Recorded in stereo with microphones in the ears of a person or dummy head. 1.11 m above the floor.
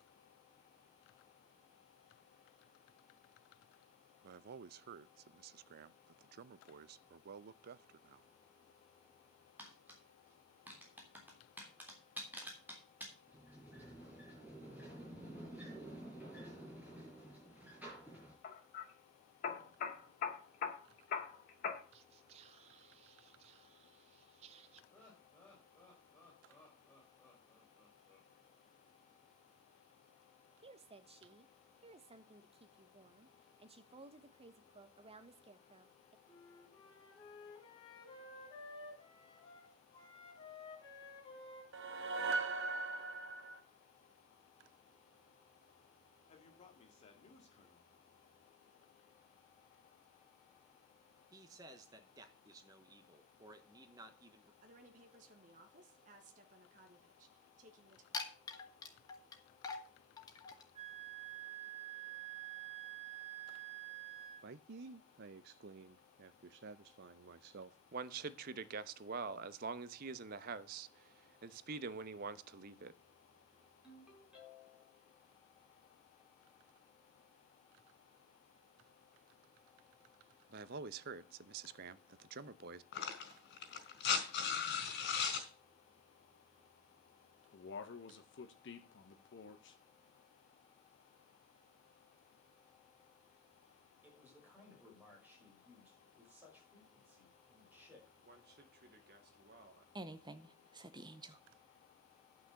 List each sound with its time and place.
4.2 s a man speaking: 60° right (ahead or behind), 0.5 m
9.6 s tapping: 15° right (ahead or behind), 3 m
13.3 s a sliding door: 10° right (ahead or behind), 6.5 m
18.4 s hammering: 55° left (ahead or behind), 2.5 m
21.9 s whispering: 30° right (ahead or behind), 1.1 m
24.9 s laughter: 5° left (ahead or behind), 4 m
30.6 s a woman speaking: 35° right (ahead or behind), 0.9 m
36.3 s a flute: 25° left (ahead or behind), 2.5 m
41.7 s a whoosh: 65° right (ahead or behind), 0.8 m
46.3 s a man speaking: 35° left (ahead or behind), 2 m
51.3 s a man speaking: 20° right (ahead or behind), 1.0 m
54.6 s a woman speaking: 40° right (ahead or behind), 1.0 m
58.1 s a chime: 25° left (ahead or behind), 1.9 m
60.8 s a flute: 40° right (ahead or behind), 0.9 m
64.4 s a man speaking: 55° right (ahead or behind), 0.5 m
67.9 s a man speaking: 50° right (ahead or behind), 0.8 m
73.8 s a ringtone: 10° right (ahead or behind), 5.5 m
80.5 s a man speaking: 50° right (ahead or behind), 0.8 m
82.9 s tearing paper: 70° left (ahead or behind), 4 m
87.5 s a man speaking: 60° left (ahead or behind), 1.3 m
94.0 s a man speaking: 15° right (ahead or behind), 5.5 m
98.2 s a man speaking: 50° right (ahead or behind), 1.2 m
100.0 s a woman speaking: 25° right (ahead or behind), 0.7 m